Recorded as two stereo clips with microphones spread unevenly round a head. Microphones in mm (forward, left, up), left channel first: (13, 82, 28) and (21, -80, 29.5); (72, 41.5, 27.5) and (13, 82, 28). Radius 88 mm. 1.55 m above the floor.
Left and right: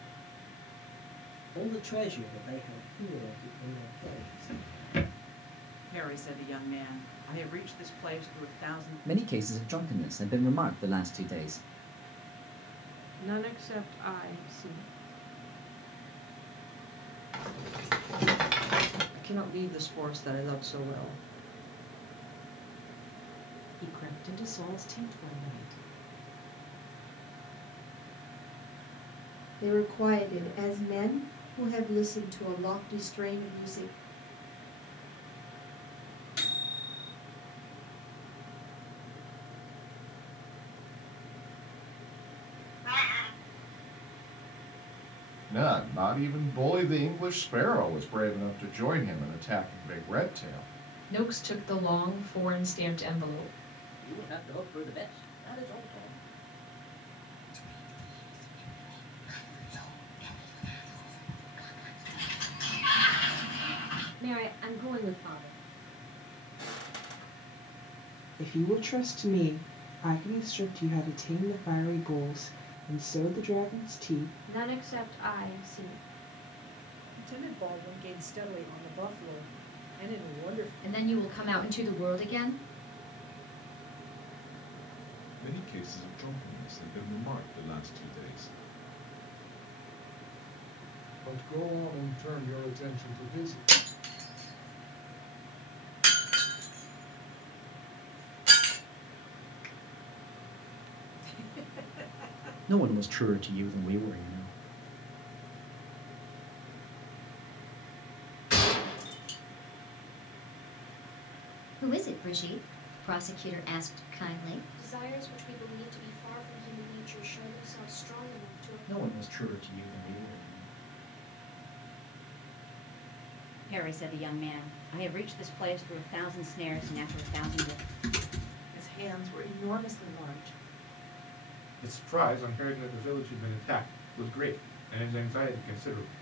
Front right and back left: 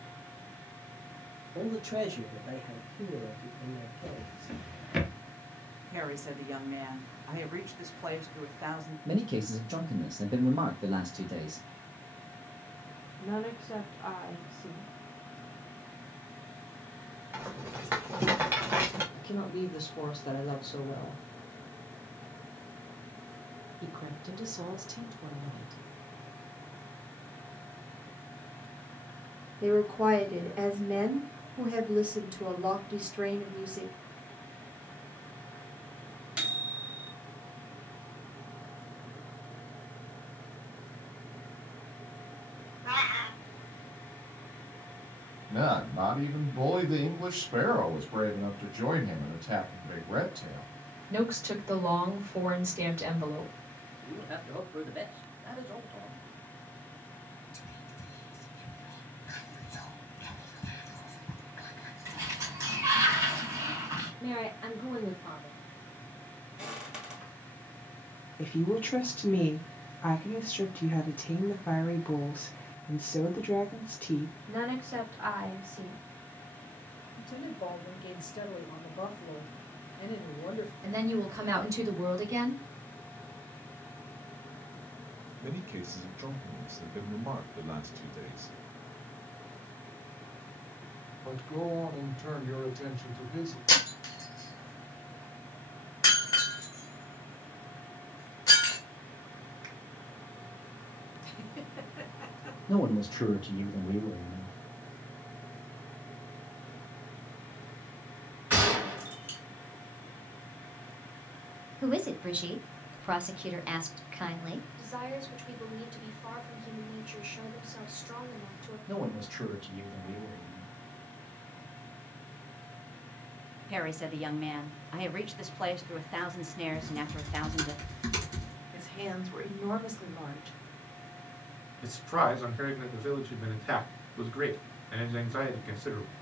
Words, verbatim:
all the treasure that they had accumulated in their caves. Harry, said the young man, I have reached this place through a thousand... Many cases of drunkenness have been remarked the last two days. None except I see. I cannot leave this forest that I love so well. He crept into Saul's tent one night. They were quieted as men who have listened to a lofty strain of music. Not, not even Bully the English Sparrow was brave enough to join him in attacking Big Redtail. Noakes took the long, foreign-stamped envelope. You will have to hope for the best. That is all, Tom. Mary, I'm going with Father. If you will trust me, I can instruct you how to tame the fiery bulls and sow the dragon's teeth. None except I see. Lieutenant Baldwin gained steadily on the buffalo, and in a wonderful... And then you will come out into the world again? Many cases of drunkenness have been remarked the last two days. But go on and turn your attention to business. No one was truer to you than we were, you know. Who is it, Brigitte? The prosecutor asked kindly. Desires which we believe to be far from human nature show themselves strong enough to... No one was truer to you than we were, you know. Harry, said the young man, I have reached this place through a thousand snares and after a thousand... His hands were enormously large. His surprise on hearing that the village had been attacked was great, and his anxiety considerable.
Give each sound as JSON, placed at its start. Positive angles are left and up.
{"t": 1.6, "sound": "a man speaking", "azimuth_deg": 140, "distance_m": 0.8}
{"t": 4.0, "sound": "a drawer", "azimuth_deg": 65, "distance_m": 0.9}
{"t": 5.9, "sound": "a woman speaking", "azimuth_deg": 100, "distance_m": 0.8}
{"t": 9.1, "sound": "a man speaking", "azimuth_deg": -160, "distance_m": 0.5}
{"t": 13.2, "sound": "a woman speaking", "azimuth_deg": -115, "distance_m": 0.7}
{"t": 17.3, "sound": "a rattle", "azimuth_deg": -170, "distance_m": 0.5}
{"t": 19.1, "sound": "a woman speaking", "azimuth_deg": -70, "distance_m": 0.7}
{"t": 23.8, "sound": "a woman speaking", "azimuth_deg": 130, "distance_m": 1.0}
{"t": 29.6, "sound": "a woman speaking", "azimuth_deg": 75, "distance_m": 1.7}
{"t": 36.4, "sound": "a microwave", "azimuth_deg": 70, "distance_m": 1.5}
{"t": 42.9, "sound": "a cat meowing", "azimuth_deg": 160, "distance_m": 1.6}
{"t": 45.5, "sound": "a man speaking", "azimuth_deg": -170, "distance_m": 1.1}
{"t": 51.1, "sound": "a woman speaking", "azimuth_deg": 95, "distance_m": 2.0}
{"t": 54.0, "sound": "a man speaking", "azimuth_deg": 80, "distance_m": 1.5}
{"t": 57.5, "sound": "whispering", "azimuth_deg": 25, "distance_m": 0.9}
{"t": 62.0, "sound": "a sliding door", "azimuth_deg": 105, "distance_m": 1.8}
{"t": 64.2, "sound": "a woman speaking", "azimuth_deg": -125, "distance_m": 0.5}
{"t": 66.6, "sound": "footsteps", "azimuth_deg": 85, "distance_m": 1.6}
{"t": 68.4, "sound": "a woman speaking", "azimuth_deg": 30, "distance_m": 0.7}
{"t": 74.5, "sound": "a woman speaking", "azimuth_deg": 90, "distance_m": 2.0}
{"t": 77.2, "sound": "a woman speaking", "azimuth_deg": -40, "distance_m": 0.8}
{"t": 80.8, "sound": "a woman speaking", "azimuth_deg": 105, "distance_m": 1.3}
{"t": 85.4, "sound": "a man speaking", "azimuth_deg": 90, "distance_m": 0.9}
{"t": 91.2, "sound": "a man speaking", "azimuth_deg": 65, "distance_m": 2.0}
{"t": 93.7, "sound": "breaking glass", "azimuth_deg": -55, "distance_m": 1.0}
{"t": 99.6, "sound": "a finger snap", "azimuth_deg": 130, "distance_m": 1.3}
{"t": 101.2, "sound": "a giggle", "azimuth_deg": 20, "distance_m": 0.9}
{"t": 102.7, "sound": "a man speaking", "azimuth_deg": -95, "distance_m": 0.5}
{"t": 108.5, "sound": "a gunshot", "azimuth_deg": 95, "distance_m": 2.0}
{"t": 111.8, "sound": "a woman speaking", "azimuth_deg": 75, "distance_m": 1.0}
{"t": 114.8, "sound": "a woman speaking", "azimuth_deg": 75, "distance_m": 2.0}
{"t": 118.9, "sound": "a man speaking", "azimuth_deg": 65, "distance_m": 1.8}
{"t": 123.7, "sound": "a woman speaking", "azimuth_deg": 65, "distance_m": 0.6}
{"t": 126.7, "sound": "typing on a keyboard", "azimuth_deg": 125, "distance_m": 1.4}
{"t": 128.7, "sound": "a woman speaking", "azimuth_deg": 65, "distance_m": 1.5}
{"t": 131.8, "sound": "a man speaking", "azimuth_deg": 60, "distance_m": 2.5}